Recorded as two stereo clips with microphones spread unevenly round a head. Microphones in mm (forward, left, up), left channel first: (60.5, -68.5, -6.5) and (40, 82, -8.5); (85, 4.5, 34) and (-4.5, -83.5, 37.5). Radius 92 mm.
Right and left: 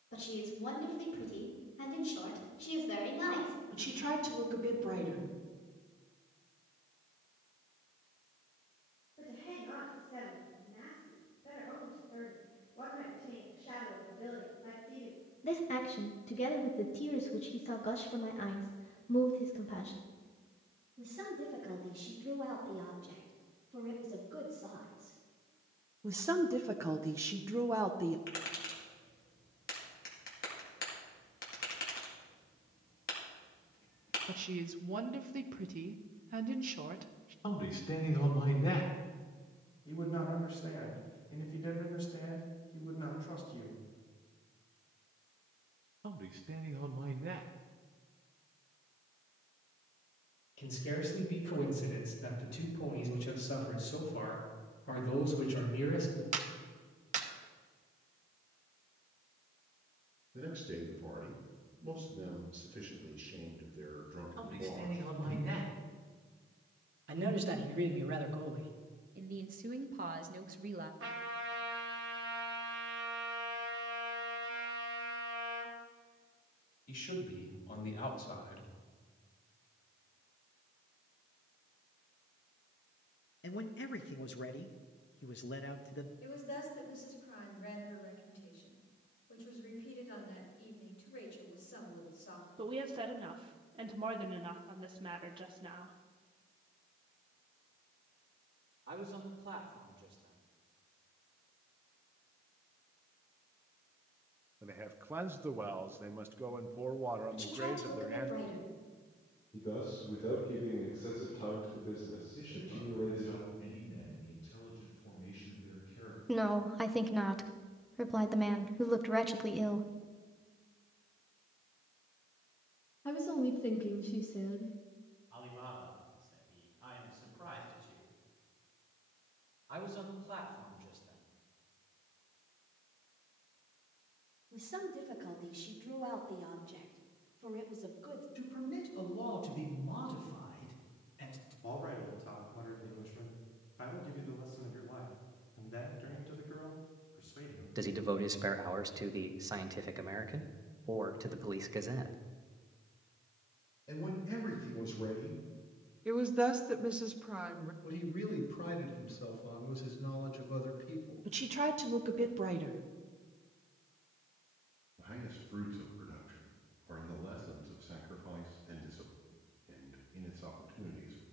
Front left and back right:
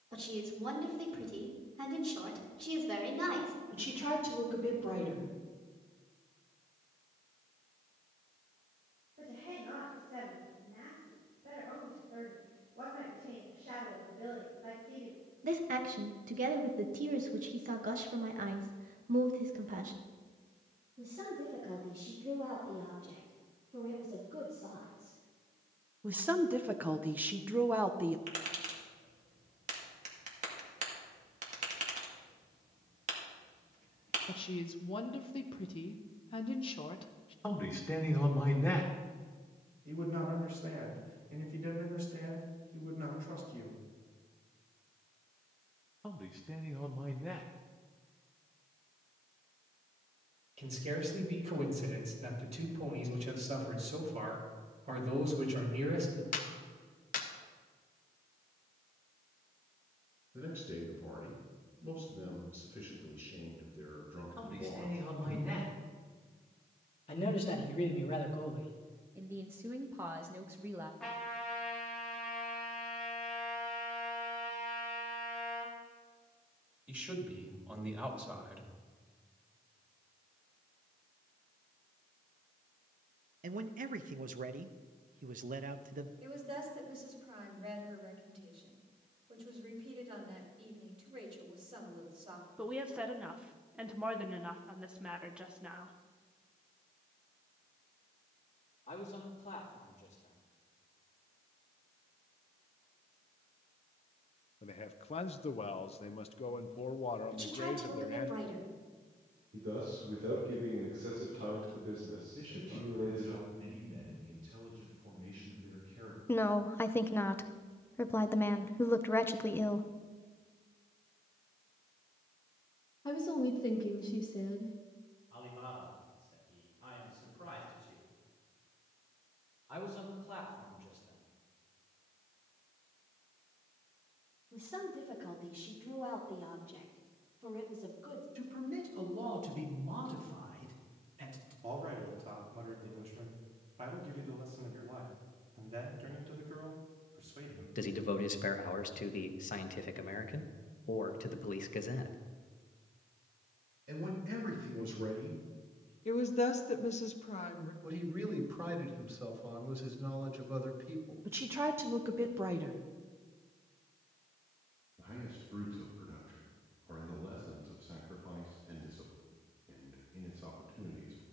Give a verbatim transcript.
But she is wonderfully pretty, and in short, she is very nice." But she tried to look a bit brighter. But to hang on to seventy is nasty. Better own to thirty. One might retain in the shadow of a billion, like Phoebe." This action, together with the tears which he saw gush from my eyes, moved his compassion. With some difficulty she drew out the object, for it was of good size. With some difficulty she drew out the But she is wonderfully pretty, and in short, somebody's standing on my neck. He would not understand, and if he didn't understand, he would not trust you. Somebody's standing on my neck. It can scarcely be coincidence that the two ponies which have suffered so far are those which are nearest. The next day of the party, most of them sufficiently ashamed of their drunken Somebody's talk. Standing on my neck. I noticed that he greeted me rather coldly. In the ensuing pause, Noakes relapsed. He should be on the outside. And when everything was ready, he was led out to the... It was thus that Missus Prime read her recantation, which was repeated on that evening to Rachel with some little sob. But we have said enough, and more than enough on this matter just now. I was on the platform just then. When they have cleansed the wells, they must go and pour water on the graves of their ancestors. Thus, without giving excessive time to the business, it should not result any men in the intelligent formation of their character. No, I think not, replied the man, who looked wretchedly ill. I was only thinking, she said. Ali Baba, said he, I am surprised at you. I was on the platform just then. With some difficulty she drew out the object, for it was of good... To permit a law to be modified and... All right, old top, muttered the Englishman. I will give you the lesson of your life. And then, turning to the girl, persuade him. Does he devote his spare hours to the Scientific American or to the Police Gazette? And when everything was ready... It was thus that Missus Prime... What he really prided himself on was his knowledge of other people. But she tried to look a bit brighter. The highest fruits of production are in the lessons of sacrifice and discipline, and in its opportunities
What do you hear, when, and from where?
0.1 s a woman speaking: 90° right, 3 m
3.7 s a woman speaking: 150° left, 3.5 m
9.2 s a woman speaking: 145° right, 5.5 m
15.4 s a woman speaking: 140° right, 0.9 m
21.0 s a woman speaking: 165° left, 2.5 m
26.0 s a woman speaking: 155° left, 0.6 m
28.3 s tapping: 120° right, 1.8 m
34.3 s a woman speaking: 85° left, 0.6 m
37.4 s a man speaking: 35° right, 1.6 m
39.9 s a man speaking: 145° right, 5.5 m
46.0 s a man speaking: 135° left, 0.5 m
50.6 s a man speaking: 105° right, 4.5 m
56.3 s a clap: 55° left, 1.1 m
60.3 s a man speaking: 150° left, 5.5 m
64.4 s a man speaking: 145° left, 3 m
67.1 s a man speaking: 100° left, 1.6 m
69.2 s a woman speaking: 150° left, 0.7 m
71.0 s a trumpet: 130° left, 1.7 m
76.9 s a man speaking: 55° right, 2.5 m
83.4 s a man speaking: 120° right, 0.6 m
86.2 s a woman speaking: 90° right, 4 m
92.6 s a woman speaking: 145° left, 0.7 m
98.9 s a man speaking: 95° left, 2.5 m
104.6 s a man speaking: 25° left, 0.6 m
107.3 s a woman speaking: 90° right, 3 m
109.5 s a man speaking: 150° right, 2.5 m
112.3 s a man speaking: 115° right, 3 m
116.3 s a woman speaking: 10° left, 0.6 m
123.0 s a woman speaking: 10° right, 1.1 m
125.3 s a man speaking: 175° left, 4 m
129.7 s a man speaking: 145° left, 4 m
134.5 s a woman speaking: 150° left, 2 m
138.3 s a man speaking: 125° right, 3.5 m
141.6 s a man speaking: 100° right, 1.8 m
147.8 s a man speaking: 30° left, 0.9 m
153.9 s a man speaking: 150° right, 3.5 m
156.1 s a woman speaking: 15° left, 1.1 m
157.8 s a man speaking: 65° right, 3 m
161.2 s a woman speaking: 150° left, 0.7 m
165.0 s a man speaking: 150° left, 1.6 m